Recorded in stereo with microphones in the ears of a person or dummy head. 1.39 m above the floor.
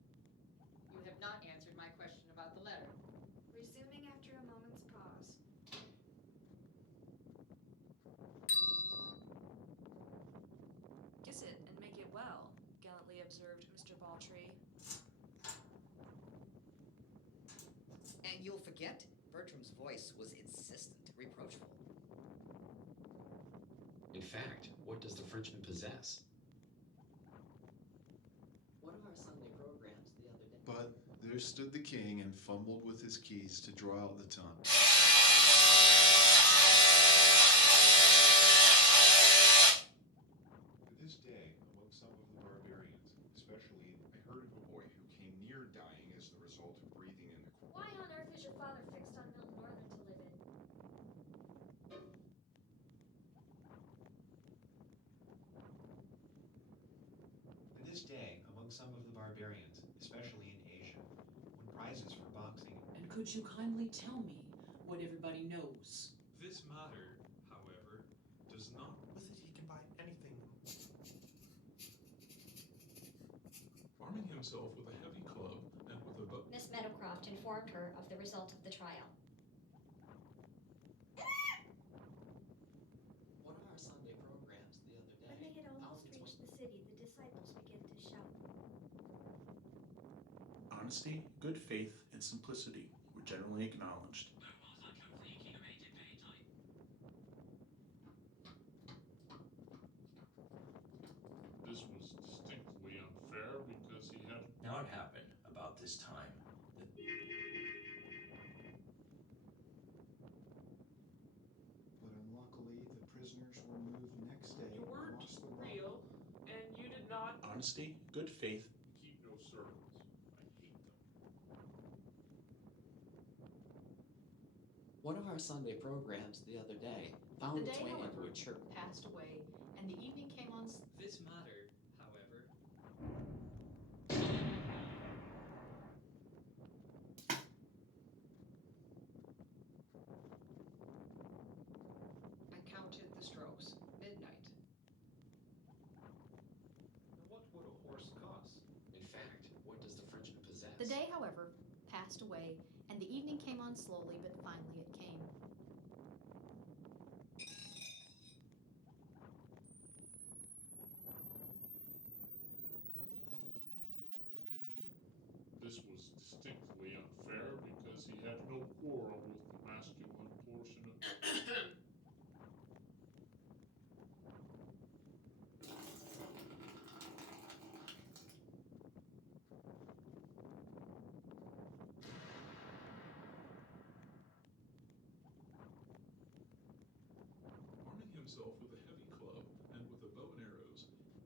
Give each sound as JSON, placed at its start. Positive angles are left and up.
{"t": 0.9, "sound": "a woman speaking", "side_deg": 75, "distance_m": 1.0}
{"t": 3.5, "sound": "a woman speaking", "side_deg": 0, "distance_m": 1.8}
{"t": 5.7, "sound": "a microwave", "side_deg": -5, "distance_m": 1.5}
{"t": 8.5, "sound": "a bell", "side_deg": 50, "distance_m": 2.0}
{"t": 11.2, "sound": "a woman speaking", "side_deg": -90, "distance_m": 0.5}
{"t": 14.8, "sound": "a cupboard door", "side_deg": 55, "distance_m": 0.9}
{"t": 18.2, "sound": "a man speaking", "side_deg": 60, "distance_m": 0.6}
{"t": 24.1, "sound": "a man speaking", "side_deg": 0, "distance_m": 1.5}
{"t": 28.8, "sound": "a woman speaking", "side_deg": 10, "distance_m": 1.4}
{"t": 30.7, "sound": "a man speaking", "side_deg": 65, "distance_m": 0.7}
{"t": 34.6, "sound": "hammering", "side_deg": 25, "distance_m": 1.1}
{"t": 40.9, "sound": "a man speaking", "side_deg": 35, "distance_m": 2.5}
{"t": 44.1, "sound": "a man speaking", "side_deg": 25, "distance_m": 2.0}
{"t": 47.7, "sound": "a woman speaking", "side_deg": 20, "distance_m": 1.5}
{"t": 51.9, "sound": "a piano", "side_deg": -5, "distance_m": 1.4}
{"t": 57.8, "sound": "a man speaking", "side_deg": 25, "distance_m": 2.5}
{"t": 62.9, "sound": "a woman speaking", "side_deg": -55, "distance_m": 0.8}
{"t": 66.3, "sound": "a man speaking", "side_deg": 5, "distance_m": 1.9}
{"t": 69.1, "sound": "a man speaking", "side_deg": 80, "distance_m": 1.1}
{"t": 70.6, "sound": "writing", "side_deg": 30, "distance_m": 1.9}
{"t": 74.0, "sound": "a man speaking", "side_deg": 20, "distance_m": 1.7}
{"t": 76.5, "sound": "a woman speaking", "side_deg": 50, "distance_m": 1.8}
{"t": 81.2, "sound": "a baby crying", "side_deg": 35, "distance_m": 2.0}
{"t": 83.4, "sound": "a woman speaking", "side_deg": 45, "distance_m": 2.0}
{"t": 85.3, "sound": "a woman speaking", "side_deg": 10, "distance_m": 1.4}
{"t": 90.7, "sound": "a man speaking", "side_deg": -55, "distance_m": 0.6}
{"t": 94.4, "sound": "whispering", "side_deg": 25, "distance_m": 1.1}
{"t": 98.0, "sound": "running footsteps", "side_deg": 5, "distance_m": 2.0}
{"t": 101.6, "sound": "a man speaking", "side_deg": 10, "distance_m": 2.5}
{"t": 104.6, "sound": "a man speaking", "side_deg": 5, "distance_m": 1.4}
{"t": 107.0, "sound": "a ringtone", "side_deg": 15, "distance_m": 1.6}
{"t": 112.0, "sound": "a man speaking", "side_deg": 20, "distance_m": 0.7}
{"t": 114.7, "sound": "a woman speaking", "side_deg": 15, "distance_m": 1.2}
{"t": 117.4, "sound": "a man speaking", "side_deg": -30, "distance_m": 0.7}
{"t": 118.8, "sound": "a man speaking", "side_deg": 30, "distance_m": 2.0}
{"t": 125.0, "sound": "a woman speaking", "side_deg": 25, "distance_m": 0.6}
{"t": 127.5, "sound": "a woman speaking", "side_deg": 50, "distance_m": 2.0}
{"t": 130.9, "sound": "a man speaking", "side_deg": 45, "distance_m": 1.0}
{"t": 133.0, "sound": "a gunshot", "side_deg": 20, "distance_m": 1.0}
{"t": 137.2, "sound": "a splash", "side_deg": -35, "distance_m": 0.7}
{"t": 142.5, "sound": "a woman speaking", "side_deg": 10, "distance_m": 2.5}
{"t": 147.2, "sound": "a man speaking", "side_deg": 5, "distance_m": 2.0}
{"t": 148.9, "sound": "a man speaking", "side_deg": 20, "distance_m": 1.0}
{"t": 150.8, "sound": "a woman speaking", "side_deg": -85, "distance_m": 0.5}
{"t": 157.4, "sound": "a dropped coin", "side_deg": 15, "distance_m": 1.5}
{"t": 159.6, "sound": "a camera shutter", "side_deg": -5, "distance_m": 0.5}
{"t": 165.6, "sound": "a man speaking", "side_deg": -45, "distance_m": 0.6}
{"t": 171.0, "sound": "throat clearing", "side_deg": 40, "distance_m": 0.9}
{"t": 175.6, "sound": "a splash", "side_deg": -20, "distance_m": 0.9}
{"t": 182.0, "sound": "an explosion", "side_deg": 70, "distance_m": 1.4}
{"t": 187.8, "sound": "a man speaking", "side_deg": 0, "distance_m": 1.6}